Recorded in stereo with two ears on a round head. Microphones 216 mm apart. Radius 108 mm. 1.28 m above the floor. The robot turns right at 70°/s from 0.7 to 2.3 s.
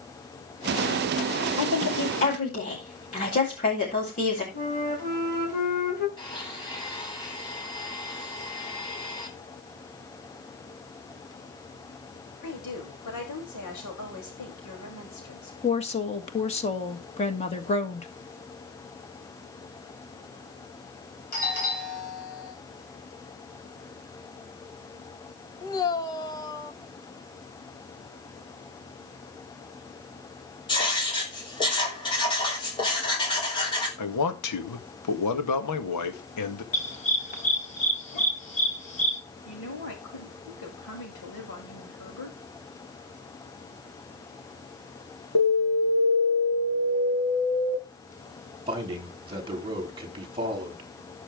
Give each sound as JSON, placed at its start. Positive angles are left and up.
{"t": 1.6, "sound": "a woman speaking", "azimuth_deg": 90, "distance_m": 9.0}
{"t": 4.5, "sound": "a flute", "side_deg": 40, "distance_m": 4.5}
{"t": 6.2, "sound": "a blender", "side_deg": 20, "distance_m": 7.5}
{"t": 12.4, "sound": "a woman speaking", "side_deg": 80, "distance_m": 8.0}
{"t": 15.6, "sound": "a woman speaking", "side_deg": 25, "distance_m": 1.6}
{"t": 21.3, "sound": "a doorbell", "side_deg": 40, "distance_m": 6.5}
{"t": 25.6, "sound": "a man speaking", "side_deg": 15, "distance_m": 1.5}
{"t": 30.7, "sound": "writing", "side_deg": 20, "distance_m": 4.5}
{"t": 34.0, "sound": "a man speaking", "side_deg": 85, "distance_m": 1.8}
{"t": 36.7, "sound": "a dog barking", "side_deg": 30, "distance_m": 3.0}
{"t": 39.5, "sound": "a woman speaking", "side_deg": 80, "distance_m": 7.5}
{"t": 45.4, "sound": "an alarm", "side_deg": 70, "distance_m": 4.5}
{"t": 48.7, "sound": "a man speaking", "side_deg": -20, "distance_m": 4.0}